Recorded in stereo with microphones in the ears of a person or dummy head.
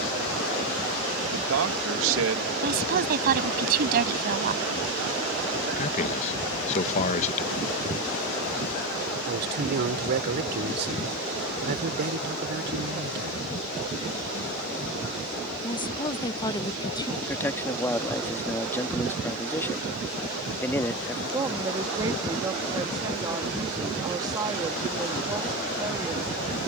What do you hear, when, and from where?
1.3 s a man speaking: 70° right (ahead or behind)
2.6 s a woman speaking: 50° right (ahead or behind)
5.8 s a man speaking: 40° left (ahead or behind)
9.3 s a man speaking: 50° right (ahead or behind)
15.6 s a woman speaking: 25° left (ahead or behind)
17.2 s a man speaking: 15° left (ahead or behind)
21.3 s a woman speaking: 25° right (ahead or behind)